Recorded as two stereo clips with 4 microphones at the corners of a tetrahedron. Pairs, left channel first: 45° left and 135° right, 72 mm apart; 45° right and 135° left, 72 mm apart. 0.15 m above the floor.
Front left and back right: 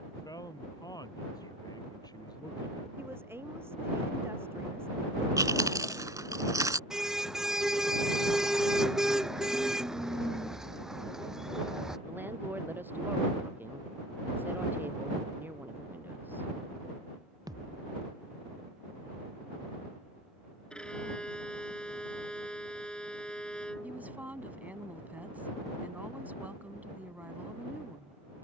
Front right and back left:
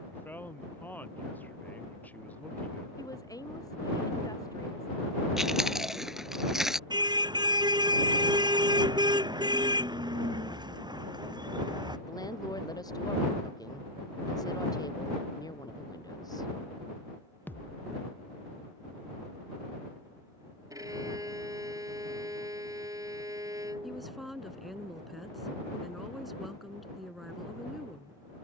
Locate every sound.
0.1 s a man speaking: 20° left; by 2.9 s 25° left
3.0 s a woman speaking: 80° right
5.4 s chewing: 140° right
6.9 s a car horn: 145° left
12.1 s a woman speaking: 75° right
17.5 s a thud: 110° right
20.7 s a violin: 120° left
23.8 s a woman speaking: 135° right